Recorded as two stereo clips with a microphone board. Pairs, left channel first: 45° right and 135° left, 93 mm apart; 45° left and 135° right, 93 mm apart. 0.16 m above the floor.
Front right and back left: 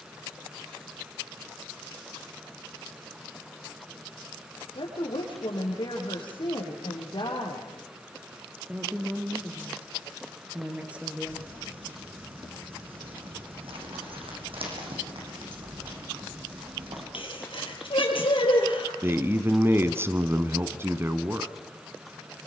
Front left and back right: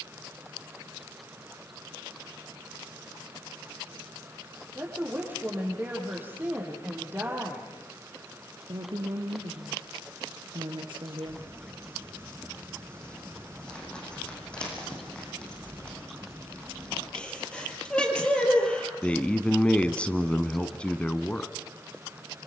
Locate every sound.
4.8 s a woman speaking: 70° right, 5.5 m
8.7 s a woman speaking: 150° right, 3 m
11.3 s crumpling: 125° left, 6 m
17.1 s a sneeze: 35° right, 4.5 m
19.0 s a man speaking: 110° left, 1.1 m